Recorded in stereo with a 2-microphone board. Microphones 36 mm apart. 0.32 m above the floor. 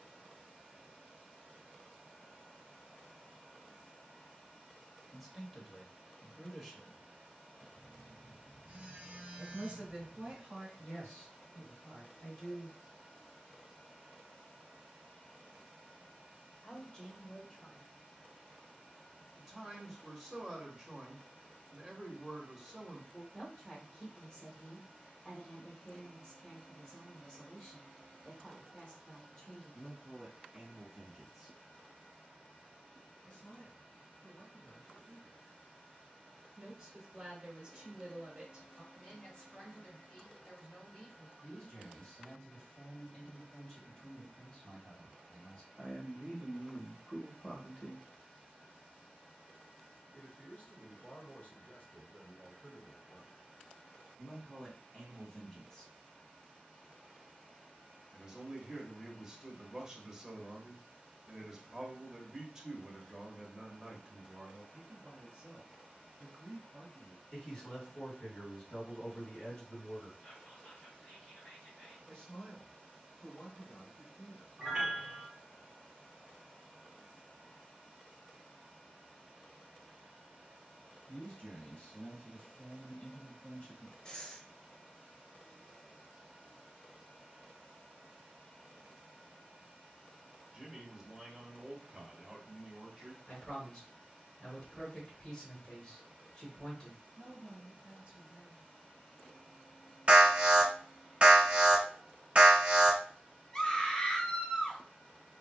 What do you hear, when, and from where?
5.1 s a man speaking: centre (ahead or behind), 1.1 m
7.8 s a phone buzzing: 45° right (ahead or behind), 1.4 m
9.4 s a woman speaking: 35° right (ahead or behind), 1.5 m
10.8 s a woman speaking: 30° left (ahead or behind), 1.8 m
16.6 s a woman speaking: 20° left (ahead or behind), 0.9 m
19.4 s a man speaking: 5° right (ahead or behind), 0.8 m
23.3 s a woman speaking: 20° left (ahead or behind), 1.5 m
29.7 s a man speaking: 5° left (ahead or behind), 1.5 m
33.2 s a man speaking: 25° left (ahead or behind), 2 m
36.6 s a woman speaking: 20° right (ahead or behind), 1.2 m
38.9 s a woman speaking: 35° left (ahead or behind), 1.8 m
41.4 s a man speaking: 25° left (ahead or behind), 2 m
45.8 s a man speaking: 30° left (ahead or behind), 1.2 m
50.1 s a man speaking: 30° left (ahead or behind), 1.7 m
54.2 s a man speaking: 20° left (ahead or behind), 1.5 m
58.1 s a man speaking: 20° right (ahead or behind), 0.9 m
64.7 s a man speaking: 35° right (ahead or behind), 1.9 m
67.3 s a man speaking: 35° left (ahead or behind), 1.9 m
70.2 s whispering: 35° left (ahead or behind), 1.7 m
72.1 s a man speaking: 35° left (ahead or behind), 1.0 m
74.6 s a piano: 25° right (ahead or behind), 1.4 m
81.1 s a man speaking: 45° left (ahead or behind), 1.8 m
84.0 s breathing: 20° left (ahead or behind), 0.7 m
90.5 s a man speaking: 15° right (ahead or behind), 0.9 m
93.3 s a man speaking: 20° left (ahead or behind), 1.2 m
97.2 s a woman speaking: 40° right (ahead or behind), 1.7 m
100.1 s an alarm: 35° right (ahead or behind), 1.5 m
103.5 s a scream: 20° left (ahead or behind), 0.9 m